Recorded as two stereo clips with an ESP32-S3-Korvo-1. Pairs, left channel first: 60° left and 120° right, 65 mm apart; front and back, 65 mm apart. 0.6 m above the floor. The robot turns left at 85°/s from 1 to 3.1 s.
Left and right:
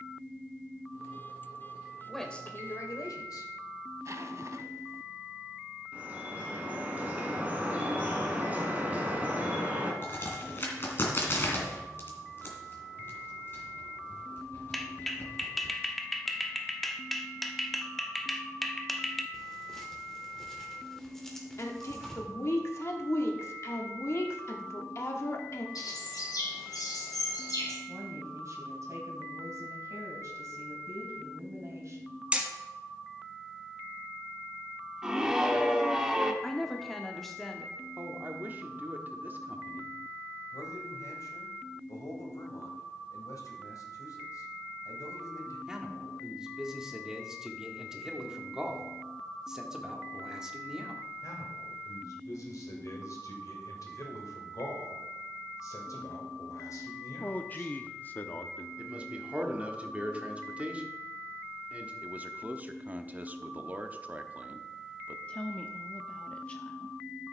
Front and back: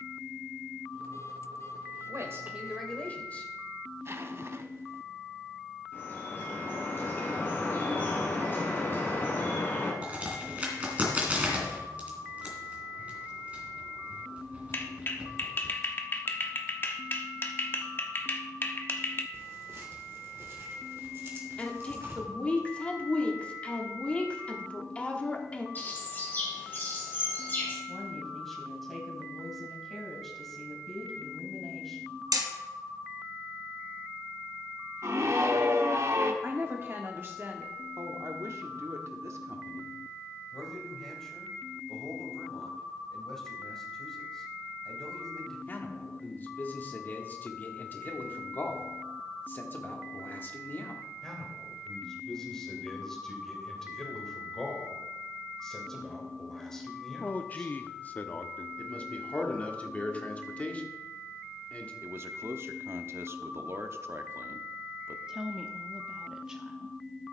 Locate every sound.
2.1 s a man speaking: 155° left, 2 m; by 3.5 s 65° left, 2 m
4.0 s a zipper: 145° right, 0.7 m
5.9 s dripping: 55° right, 2.5 m
10.0 s a crack: 115° left, 2.5 m
14.7 s a clap: 30° right, 0.9 m
19.3 s tearing paper: 140° left, 2.5 m
21.6 s a woman speaking: 60° left, 1.6 m
25.8 s a bird: 55° left, 2.5 m
27.9 s a woman speaking: 85° right, 3 m
32.3 s hammering: 170° left, 1.6 m
35.0 s a scream: 165° left, 1.3 m
36.4 s a woman speaking: 145° left, 1.0 m
38.0 s a man speaking: 165° right, 1.3 m
40.5 s a man speaking: 85° left, 2.5 m
45.7 s a man speaking: 45° right, 1.6 m
51.2 s a man speaking: 85° left, 3 m
57.2 s a man speaking: 30° left, 0.8 m
58.8 s a man speaking: 60° right, 1.5 m
62.0 s a man speaking: 170° right, 0.8 m
65.3 s a woman speaking: 115° left, 0.7 m